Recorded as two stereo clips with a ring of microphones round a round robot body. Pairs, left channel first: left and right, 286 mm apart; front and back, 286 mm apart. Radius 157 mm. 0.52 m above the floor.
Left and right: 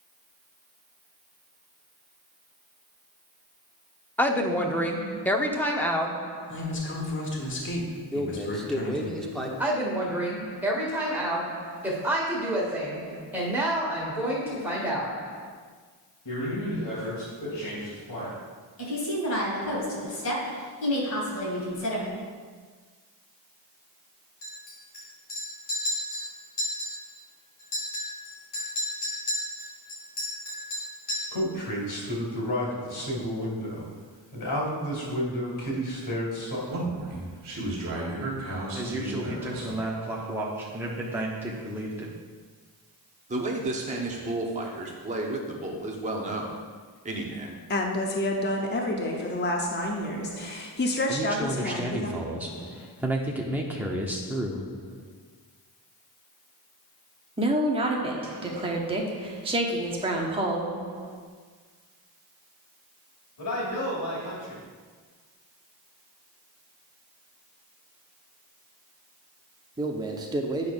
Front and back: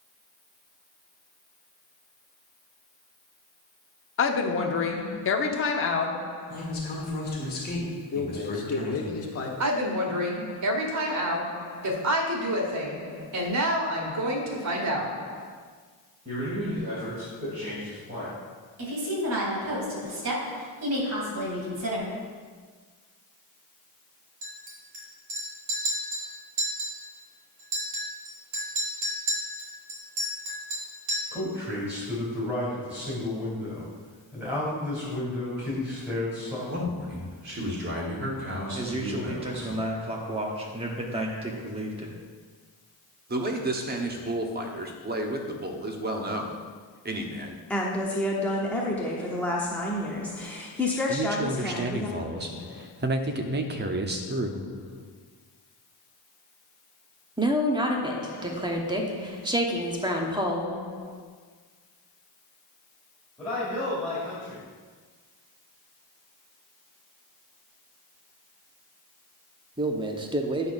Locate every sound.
4.2 s a woman speaking: 10° left, 1.0 m
6.5 s a man speaking: 55° left, 1.7 m
8.1 s a man speaking: straight ahead, 1.2 m
9.6 s a woman speaking: 175° right, 1.9 m
16.2 s a man speaking: 115° left, 3 m
18.8 s a woman speaking: 135° left, 2.5 m
24.4 s a clink: 150° left, 3.5 m
31.3 s a man speaking: 95° left, 3 m
36.7 s a man speaking: 130° right, 1.7 m
38.7 s a man speaking: 160° right, 1.0 m
43.3 s a man speaking: 145° right, 1.0 m
47.7 s a woman speaking: 80° left, 0.9 m
51.1 s a man speaking: 170° right, 0.7 m
57.4 s a woman speaking: 130° right, 1.1 m
63.4 s a man speaking: 90° left, 2 m
69.8 s a man speaking: 140° right, 0.6 m